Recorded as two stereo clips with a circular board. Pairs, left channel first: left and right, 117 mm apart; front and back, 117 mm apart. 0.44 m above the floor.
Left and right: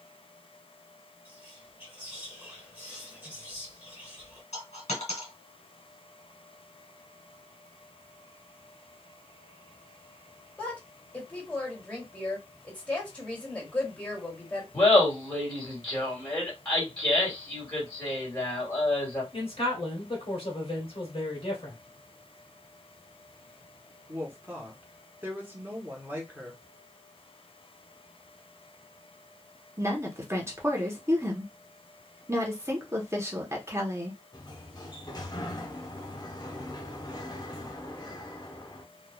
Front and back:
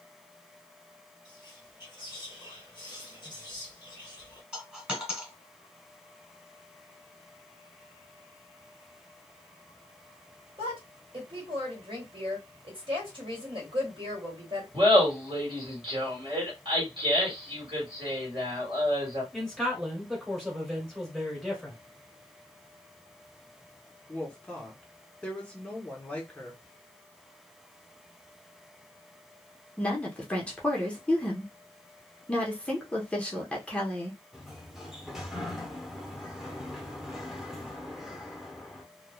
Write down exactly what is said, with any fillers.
If people are to drink beer, it stands to reason that good beer will be better. Well, ladies and gentlemen, I guess you could say that was a... In Scotland, the course of events was very different. Wolf thought there was no one like her. None of the French porters knew him. Not a single official at Calais.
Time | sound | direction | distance
1.2 | whispering | 25° right | 1.5 m
4.5 | a dropped coin | 100° left | 1.5 m
10.6 | a woman speaking | 165° left | 1.9 m
14.7 | laughter | 165° left | 2.0 m
19.3 | a man speaking | 95° left | 1.7 m
24.1 | a woman speaking | 60° right | 0.9 m
29.8 | a woman speaking | 65° right | 0.9 m
34.3 | a sliding door | 95° left | 0.8 m